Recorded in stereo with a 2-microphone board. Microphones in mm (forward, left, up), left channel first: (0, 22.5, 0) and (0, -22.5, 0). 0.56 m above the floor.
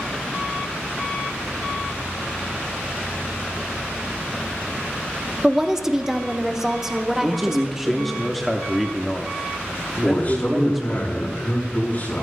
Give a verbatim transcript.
But what is to be done when the results are what I have just mentioned? James knows how to read the north.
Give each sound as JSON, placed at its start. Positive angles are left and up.
{"t": 5.4, "sound": "a woman speaking", "side_deg": -10, "distance_m": 0.6}
{"t": 7.2, "sound": "a man speaking", "side_deg": 0, "distance_m": 0.8}
{"t": 10.0, "sound": "a man speaking", "side_deg": 40, "distance_m": 5.0}